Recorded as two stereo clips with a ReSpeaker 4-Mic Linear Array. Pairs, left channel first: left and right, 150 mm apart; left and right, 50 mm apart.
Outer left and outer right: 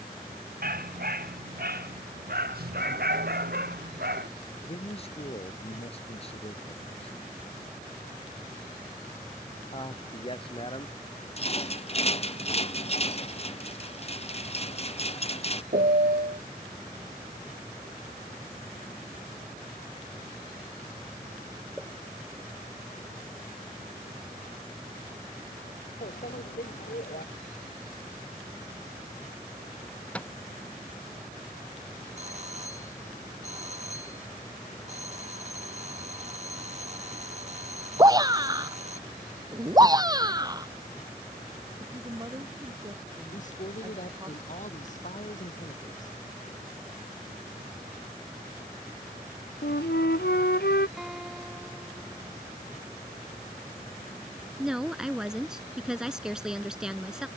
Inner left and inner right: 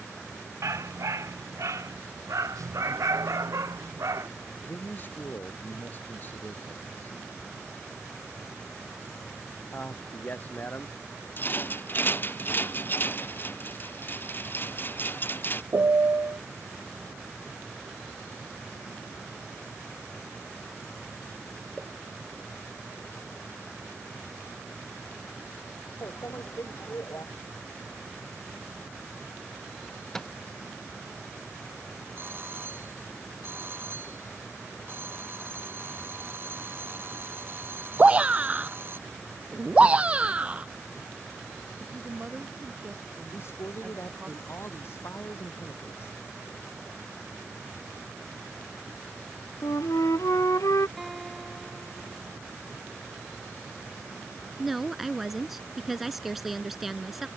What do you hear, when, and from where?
0.6 s a dog barking: 70° right (ahead or behind); by 4.3 s 80° right
4.6 s a man speaking: 40° left (ahead or behind)
9.7 s a man speaking: 35° left (ahead or behind)
11.4 s a rattle: 40° left (ahead or behind)
15.7 s a piano: 70° right (ahead or behind)
21.8 s a pop: centre (ahead or behind)
26.0 s a microwave: 65° left (ahead or behind)
29.9 s a microwave: 10° left (ahead or behind)
32.2 s a doorbell: 45° right (ahead or behind)
38.0 s a shout: 25° right (ahead or behind)
41.8 s a woman speaking: 25° right (ahead or behind)
43.3 s a man speaking: 50° left (ahead or behind)
49.6 s a flute: 85° left
51.0 s a guitar: 5° right (ahead or behind)
54.6 s a woman speaking: 5° right (ahead or behind)